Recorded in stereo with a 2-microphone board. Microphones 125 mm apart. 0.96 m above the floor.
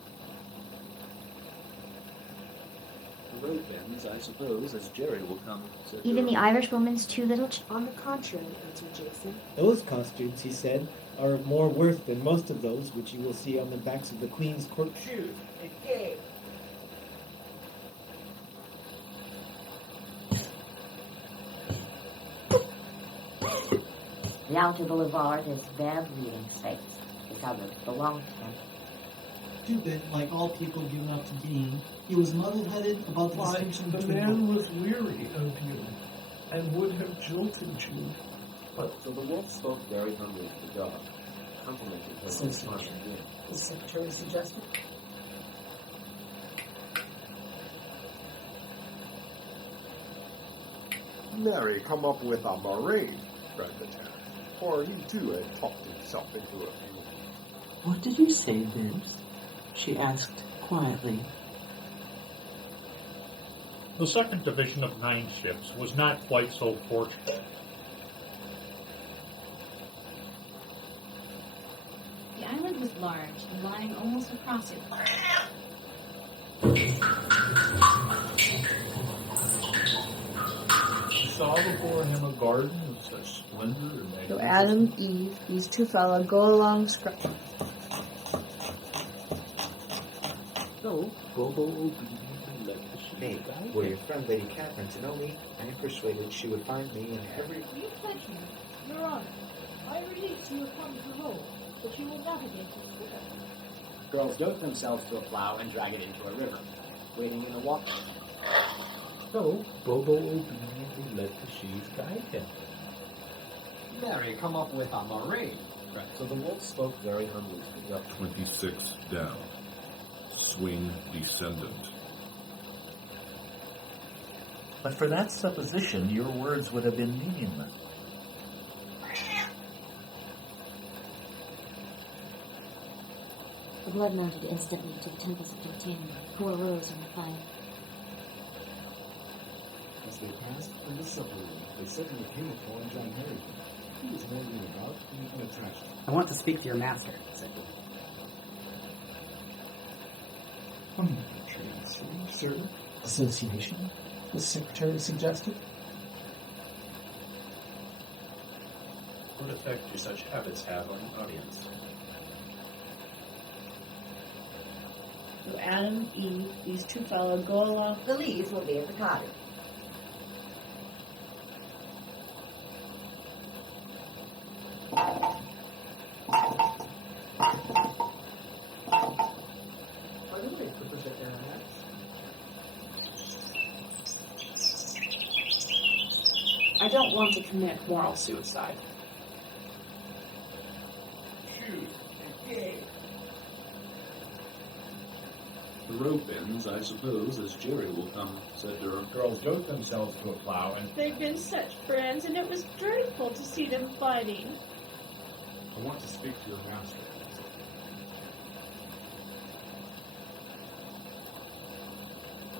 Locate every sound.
3.3 s a man speaking: 70° right (ahead or behind), 1.1 m; by 6.4 s 50° left (ahead or behind), 0.9 m
6.0 s a woman speaking: 10° right (ahead or behind), 0.6 m
7.7 s a woman speaking: 30° left (ahead or behind), 1.0 m
9.6 s a man speaking: 70° left (ahead or behind), 0.7 m
14.9 s a man speaking: 15° right (ahead or behind), 0.9 m
20.3 s a pop: 45° right (ahead or behind), 0.8 m
24.5 s a woman speaking: 10° left (ahead or behind), 1.2 m
29.7 s a man speaking: 75° right (ahead or behind), 2.5 m
33.4 s a woman speaking: 20° left (ahead or behind), 1.6 m
39.0 s a man speaking: 55° right (ahead or behind), 1.8 m
42.2 s a man speaking: 45° right (ahead or behind), 2 m
44.7 s cutlery clinking: 40° right (ahead or behind), 1.0 m
51.3 s a man speaking: 30° right (ahead or behind), 0.6 m
57.8 s a woman speaking: 45° right (ahead or behind), 0.9 m
64.0 s a man speaking: 40° left (ahead or behind), 0.7 m
67.3 s a cowbell: 40° left (ahead or behind), 1.0 m
72.4 s a woman speaking: 80° right, 1.9 m
74.9 s a cat meowing: 70° left (ahead or behind), 0.7 m
76.6 s dripping: 45° right (ahead or behind), 0.8 m
81.2 s a man speaking: 65° right (ahead or behind), 1.5 m
84.3 s a woman speaking: 30° right (ahead or behind), 0.6 m
87.2 s chopping: 65° right (ahead or behind), 0.5 m
90.8 s a man speaking: 40° left (ahead or behind), 0.7 m
93.2 s a man speaking: 70° right (ahead or behind), 1.9 m
97.7 s a woman speaking: 30° left (ahead or behind), 0.9 m
104.1 s a man speaking: 40° right (ahead or behind), 0.9 m
107.9 s a dropped coin: 40° right (ahead or behind), 0.8 m
109.3 s a man speaking: 5° right (ahead or behind), 0.8 m
113.9 s a man speaking: 35° left (ahead or behind), 1.4 m
116.2 s a man speaking: 45° right (ahead or behind), 1.1 m
118.1 s a man speaking: 15° right (ahead or behind), 1.1 m
124.8 s a man speaking: 25° right (ahead or behind), 0.7 m
129.0 s a cat meowing: 60° right (ahead or behind), 1.4 m
133.9 s a woman speaking: 45° left (ahead or behind), 0.8 m
140.0 s a man speaking: 65° right (ahead or behind), 1.1 m
146.1 s a man speaking: 20° left (ahead or behind), 0.7 m
151.0 s a man speaking: 70° left (ahead or behind), 1.2 m
153.0 s a man speaking: 20° right (ahead or behind), 0.9 m
159.4 s a man speaking: 70° right (ahead or behind), 1.6 m
165.5 s a woman speaking: 75° right (ahead or behind), 1.0 m
168.1 s a woman speaking: 45° right (ahead or behind), 1.2 m
174.9 s knocking: 30° right (ahead or behind), 1.3 m
180.3 s a man speaking: 50° right (ahead or behind), 1.3 m
183.0 s a bird: 65° left (ahead or behind), 1.3 m
186.8 s a woman speaking: 65° right (ahead or behind), 2.0 m
191.5 s a man speaking: 55° right (ahead or behind), 2.0 m
195.9 s a man speaking: 60° right (ahead or behind), 1.3 m
199.1 s a man speaking: 60° right (ahead or behind), 2 m
201.0 s a woman speaking: 65° right (ahead or behind), 1.1 m
205.8 s a man speaking: 70° right (ahead or behind), 2 m